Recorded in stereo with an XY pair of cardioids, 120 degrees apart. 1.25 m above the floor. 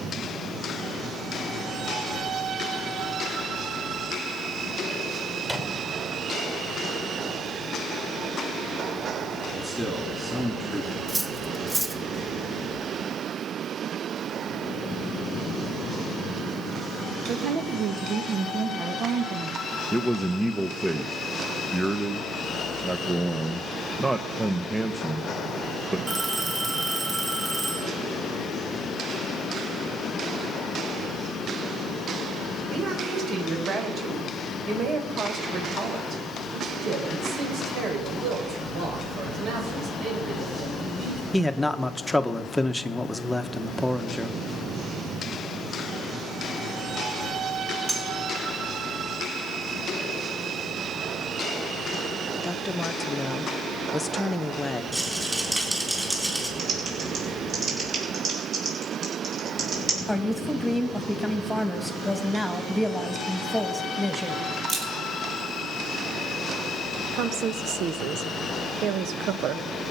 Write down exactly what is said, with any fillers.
Still, some truth. It was an evil face, bearded, aquiline, not unhandsome, but be not hasty in your gratitude. You may have cause to recall it. It seems Terry will to walk for his master's name. He had not much trouble in finishing what was left in the porringer. Doctor Martineau was turning away. Our youthful dream of becoming farmers was now realized in fullest measure. Thompson's Seasons, Haley's Cooper,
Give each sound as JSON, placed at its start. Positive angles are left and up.
{"t": 5.4, "sound": "a microwave", "azimuth_deg": -10, "distance_m": 2.5}
{"t": 9.6, "sound": "a man speaking", "azimuth_deg": -5, "distance_m": 3.0}
{"t": 11.1, "sound": "cutlery clinking", "azimuth_deg": -15, "distance_m": 1.4}
{"t": 17.2, "sound": "a woman speaking", "azimuth_deg": -55, "distance_m": 1.5}
{"t": 19.9, "sound": "a man speaking", "azimuth_deg": -15, "distance_m": 0.9}
{"t": 26.1, "sound": "a phone ringing", "azimuth_deg": -10, "distance_m": 4.5}
{"t": 32.7, "sound": "a woman speaking", "azimuth_deg": -55, "distance_m": 4.5}
{"t": 36.5, "sound": "a man speaking", "azimuth_deg": -60, "distance_m": 7.0}
{"t": 41.3, "sound": "a man speaking", "azimuth_deg": 5, "distance_m": 1.1}
{"t": 47.9, "sound": "cutlery clinking", "azimuth_deg": -25, "distance_m": 4.5}
{"t": 52.4, "sound": "a woman speaking", "azimuth_deg": 20, "distance_m": 1.0}
{"t": 54.9, "sound": "a rattle", "azimuth_deg": -10, "distance_m": 4.0}
{"t": 56.6, "sound": "typing on a keyboard", "azimuth_deg": -55, "distance_m": 6.5}
{"t": 60.1, "sound": "a woman speaking", "azimuth_deg": 0, "distance_m": 2.0}
{"t": 64.7, "sound": "a camera shutter", "azimuth_deg": -45, "distance_m": 6.5}
{"t": 67.1, "sound": "a woman speaking", "azimuth_deg": -65, "distance_m": 1.1}